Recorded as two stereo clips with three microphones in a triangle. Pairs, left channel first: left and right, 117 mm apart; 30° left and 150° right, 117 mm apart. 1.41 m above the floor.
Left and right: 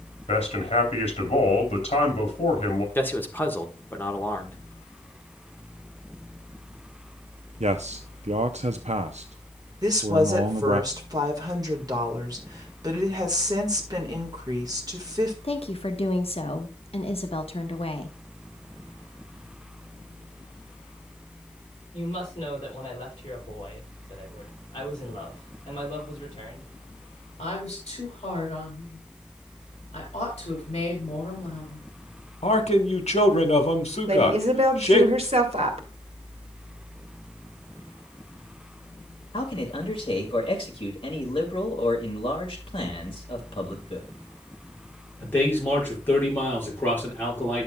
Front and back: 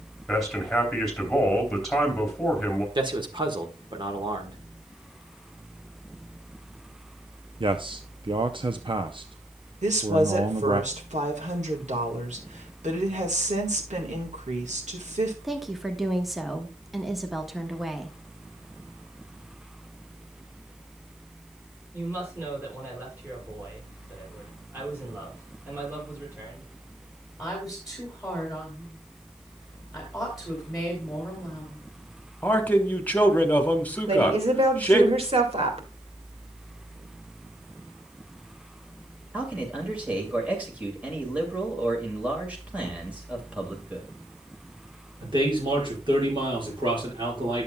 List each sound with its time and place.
0.3 s a man speaking: 120° left, 3.5 m
3.0 s a man speaking: 165° left, 1.4 m
7.6 s a man speaking: 105° right, 0.6 m
9.8 s a woman speaking: 145° right, 1.7 m
15.4 s a woman speaking: 120° left, 1.0 m
21.9 s a woman speaking: 140° left, 7 m
27.4 s a woman speaking: 120° left, 3 m
32.4 s a man speaking: 105° left, 1.7 m
34.1 s a woman speaking: 115° right, 2 m
39.3 s a man speaking: 130° left, 2 m
45.2 s a man speaking: 165° left, 5.5 m